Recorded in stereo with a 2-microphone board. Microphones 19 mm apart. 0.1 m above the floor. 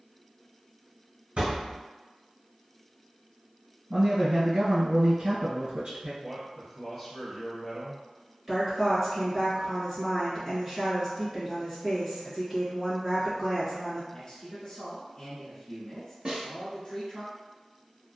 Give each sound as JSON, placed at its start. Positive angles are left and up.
{"t": 1.4, "sound": "a thud", "side_deg": -60, "distance_m": 1.6}
{"t": 3.9, "sound": "a man speaking", "side_deg": -45, "distance_m": 1.9}
{"t": 6.2, "sound": "a man speaking", "side_deg": 0, "distance_m": 1.4}
{"t": 8.5, "sound": "a woman speaking", "side_deg": -15, "distance_m": 1.5}
{"t": 14.1, "sound": "a man speaking", "side_deg": 15, "distance_m": 1.1}
{"t": 16.2, "sound": "a snare drum", "side_deg": -40, "distance_m": 1.2}